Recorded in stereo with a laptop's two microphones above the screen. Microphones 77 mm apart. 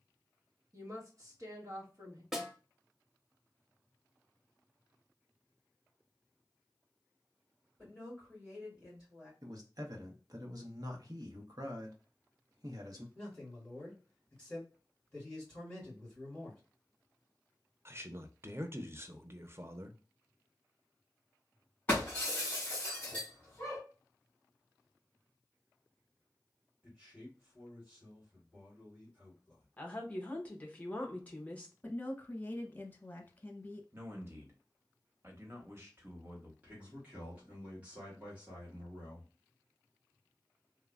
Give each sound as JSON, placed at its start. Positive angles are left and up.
{"t": 0.7, "sound": "a woman speaking", "side_deg": -45, "distance_m": 1.0}
{"t": 2.3, "sound": "a snare drum", "side_deg": 0, "distance_m": 0.9}
{"t": 7.8, "sound": "a woman speaking", "side_deg": -10, "distance_m": 2.0}
{"t": 9.4, "sound": "a man speaking", "side_deg": -55, "distance_m": 0.7}
{"t": 13.2, "sound": "a man speaking", "side_deg": 15, "distance_m": 2.0}
{"t": 17.9, "sound": "a man speaking", "side_deg": -35, "distance_m": 0.5}
{"t": 21.9, "sound": "breaking glass", "side_deg": 25, "distance_m": 1.6}
{"t": 26.8, "sound": "a man speaking", "side_deg": -10, "distance_m": 1.8}
{"t": 29.8, "sound": "a woman speaking", "side_deg": 20, "distance_m": 0.7}
{"t": 31.8, "sound": "a woman speaking", "side_deg": 25, "distance_m": 0.9}
{"t": 33.9, "sound": "a man speaking", "side_deg": -30, "distance_m": 1.0}
{"t": 36.6, "sound": "a man speaking", "side_deg": -20, "distance_m": 1.0}